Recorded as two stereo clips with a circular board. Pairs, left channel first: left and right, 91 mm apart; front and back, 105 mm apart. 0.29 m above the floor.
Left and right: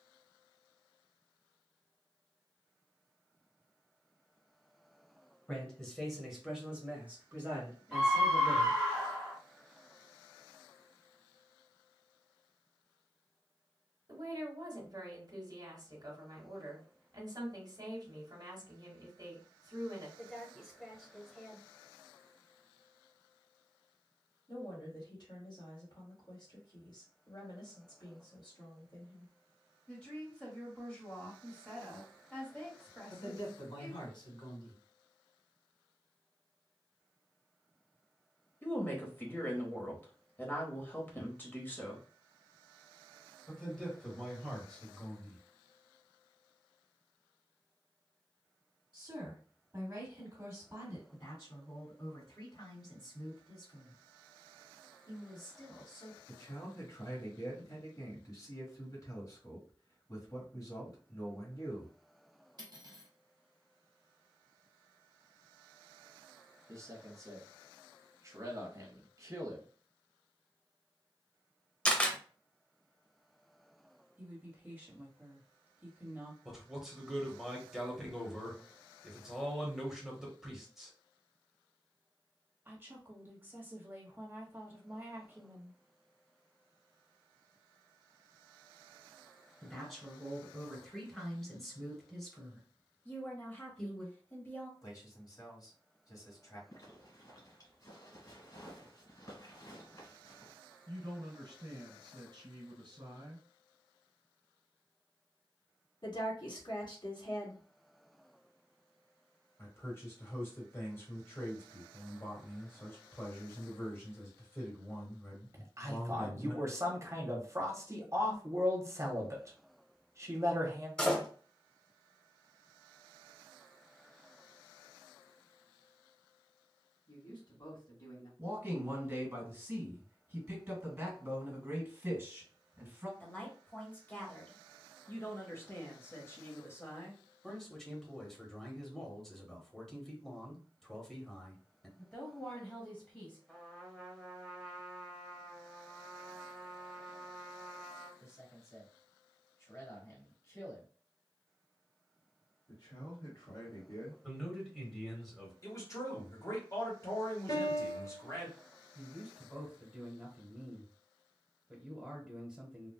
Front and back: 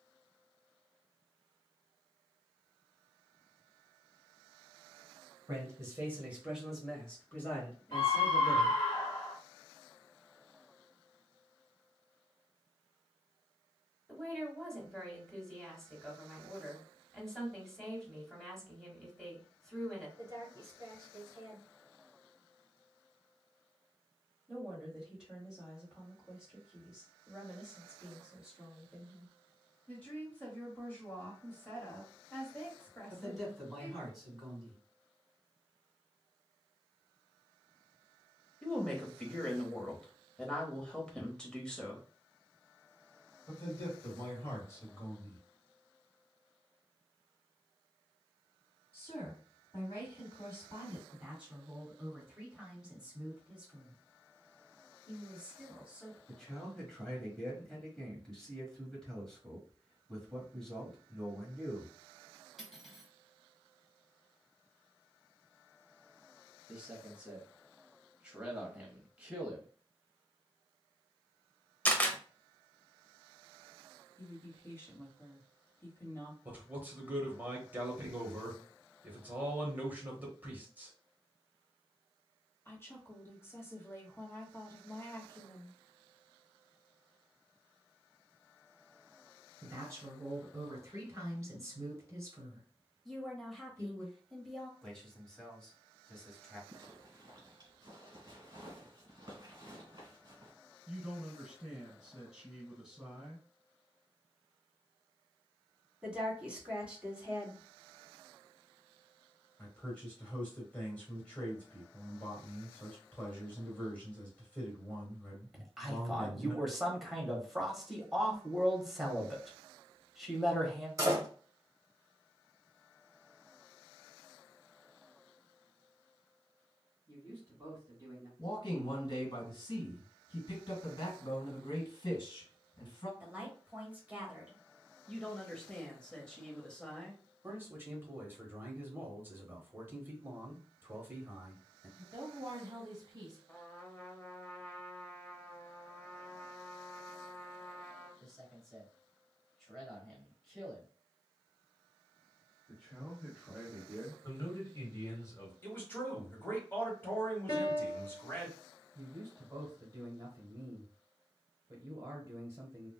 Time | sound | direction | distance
5.5 | a man speaking | 160° left | 1.3 m
7.9 | a scream | straight ahead | 1.2 m
14.1 | a woman speaking | 85° right | 1.4 m
20.2 | a woman speaking | 165° left | 1.0 m
24.5 | a woman speaking | 95° left | 1.9 m
29.9 | a woman speaking | 35° left | 1.4 m
33.1 | a man speaking | 90° left | 1.9 m
38.6 | a woman speaking | 70° left | 1.0 m
43.5 | a man speaking | 20° left | 1.4 m
48.9 | a woman speaking | 55° right | 2.0 m
51.1 | a woman speaking | 95° left | 1.9 m
56.3 | a man speaking | 80° left | 1.5 m
62.6 | cutlery clinking | 95° right | 1.0 m
66.7 | a man speaking | 105° right | 1.3 m
71.8 | a camera shutter | 40° left | 0.6 m
74.2 | a woman speaking | 40° right | 1.4 m
76.5 | a man speaking | 165° right | 1.0 m
82.7 | a woman speaking | 45° right | 1.3 m
89.6 | a woman speaking | 170° left | 1.7 m
93.0 | a woman speaking | 85° left | 1.0 m
94.8 | a man speaking | 80° left | 1.4 m
96.7 | a zipper | 130° left | 1.6 m
100.9 | a man speaking | 95° right | 1.7 m
106.0 | a woman speaking | 105° left | 2.0 m
109.6 | a man speaking | 65° left | 1.7 m
115.5 | a man speaking | 95° right | 1.0 m
121.0 | a door slam | 160° left | 0.9 m
127.1 | a man speaking | 115° left | 2.0 m
128.4 | a man speaking | 35° right | 1.8 m
133.2 | a woman speaking | 130° left | 1.2 m
135.1 | a man speaking | 70° left | 1.0 m
137.4 | a man speaking | 165° left | 0.9 m
142.0 | a woman speaking | 155° left | 1.1 m
143.5 | a trumpet | 10° left | 0.9 m
148.2 | a man speaking | 85° left | 1.6 m
152.7 | a man speaking | 95° left | 1.9 m
154.2 | a man speaking | 5° left | 1.7 m
155.6 | a man speaking | 60° left | 1.4 m
157.5 | a piano | 50° left | 1.0 m
158.9 | a man speaking | 170° right | 1.0 m